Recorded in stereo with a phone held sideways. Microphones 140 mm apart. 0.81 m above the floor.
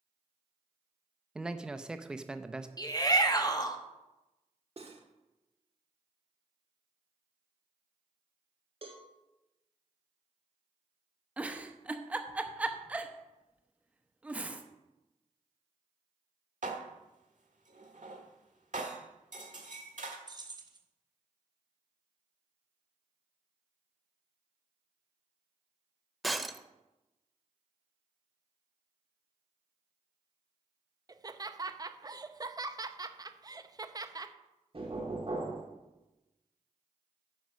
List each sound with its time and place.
1.4 s a man speaking: 5° right (ahead or behind), 0.5 m
2.8 s a shout: 30° left (ahead or behind), 0.9 m
4.8 s cutlery clinking: 50° right (ahead or behind), 1.2 m
8.8 s a cowbell: 45° right (ahead or behind), 1.6 m
11.4 s a giggle: 10° right (ahead or behind), 0.7 m
16.6 s dishes clattering: 70° right (ahead or behind), 1.3 m
20.3 s keys jangling: 30° right (ahead or behind), 1.1 m
26.2 s breaking glass: centre (ahead or behind), 0.5 m
31.1 s laughter: 30° right (ahead or behind), 0.6 m
34.7 s knocking: 45° right (ahead or behind), 1.9 m